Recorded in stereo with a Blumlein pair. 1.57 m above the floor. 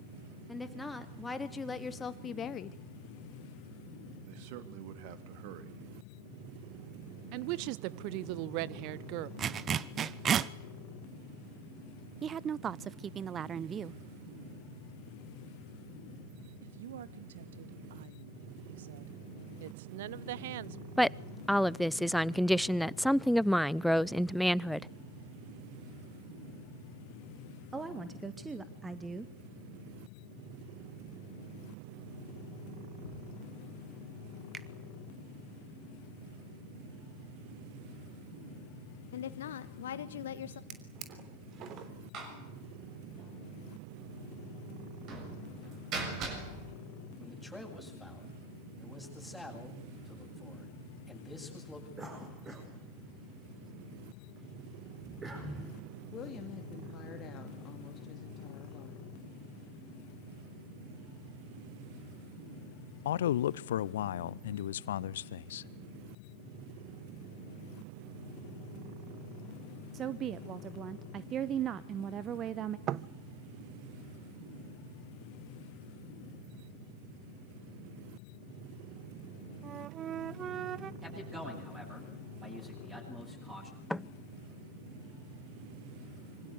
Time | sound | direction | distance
0.5 | a woman speaking | 5° left | 3 m
4.3 | a man speaking | 45° right | 3 m
7.3 | a woman speaking | 40° right | 1.3 m
9.4 | a zipper | 25° right | 0.9 m
12.2 | a woman speaking | 25° right | 0.6 m
16.6 | a woman speaking | 60° right | 2 m
19.6 | a woman speaking | 55° right | 0.7 m
21.0 | a woman speaking | straight ahead | 0.6 m
27.7 | a woman speaking | 10° right | 1.9 m
33.0 | a thud | 50° left | 4 m
34.5 | a finger snap | 15° right | 1.3 m
39.1 | a woman speaking | 60° left | 1.5 m
40.7 | a drawer | 35° right | 3 m
42.1 | a door slam | 35° right | 7 m
47.2 | a man speaking | 5° left | 9 m
52.0 | a cough | 15° right | 6 m
56.1 | a woman speaking | 30° left | 2.5 m
63.0 | a man speaking | 60° left | 0.9 m
69.9 | a woman speaking | 30° right | 1.0 m
72.9 | knocking | 30° right | 0.5 m
79.6 | a flute | 25° right | 0.6 m
81.0 | a man speaking | 10° right | 10 m
83.9 | knocking | 5° left | 0.5 m